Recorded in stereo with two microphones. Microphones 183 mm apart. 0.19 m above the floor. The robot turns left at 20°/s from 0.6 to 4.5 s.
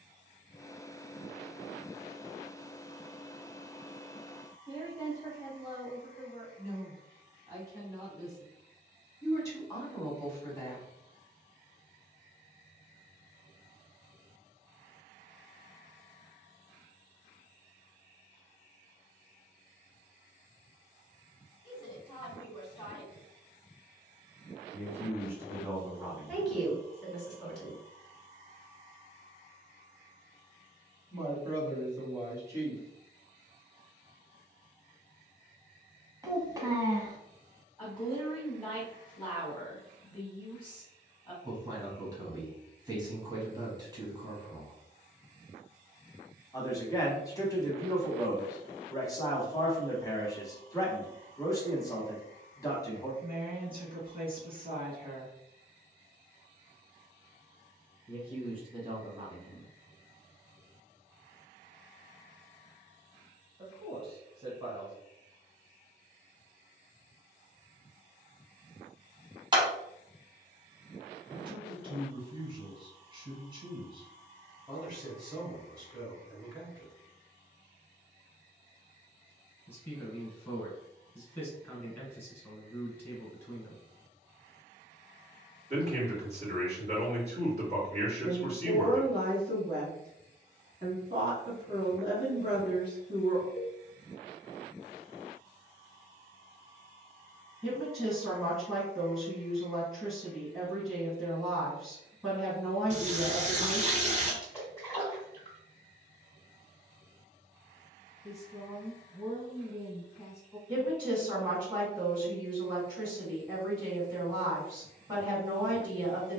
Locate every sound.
4.7 s a woman speaking: 20° left (ahead or behind), 1.0 m
6.5 s a woman speaking: 15° right (ahead or behind), 1.5 m
9.2 s a woman speaking: 15° left (ahead or behind), 1.4 m
21.6 s a woman speaking: 25° left (ahead or behind), 1.6 m
24.7 s a man speaking: 10° right (ahead or behind), 1.4 m
26.3 s a woman speaking: centre (ahead or behind), 1.7 m
31.1 s a woman speaking: 15° right (ahead or behind), 1.2 m
36.2 s a child speaking: 15° right (ahead or behind), 0.7 m
37.8 s a woman speaking: 25° left (ahead or behind), 1.4 m
41.4 s a man speaking: 20° right (ahead or behind), 1.1 m
46.5 s a man speaking: 20° left (ahead or behind), 1.0 m
53.2 s a woman speaking: 50° right (ahead or behind), 1.8 m
58.1 s a man speaking: 25° right (ahead or behind), 1.2 m
63.6 s a man speaking: 25° right (ahead or behind), 1.0 m
69.5 s a clap: 20° right (ahead or behind), 0.8 m
71.3 s a man speaking: 25° right (ahead or behind), 1.0 m
74.7 s a man speaking: 5° left (ahead or behind), 1.0 m
79.7 s a man speaking: 15° left (ahead or behind), 1.4 m
85.7 s a man speaking: 35° right (ahead or behind), 1.9 m
88.2 s a woman speaking: 35° right (ahead or behind), 1.8 m
93.6 s a cowbell: 35° left (ahead or behind), 0.6 m
97.6 s a woman speaking: 10° right (ahead or behind), 1.6 m
102.9 s a running tap: 35° right (ahead or behind), 0.8 m
104.4 s a splash: 15° left (ahead or behind), 1.5 m
108.2 s a woman speaking: 15° left (ahead or behind), 1.3 m
110.7 s a woman speaking: 20° right (ahead or behind), 2.0 m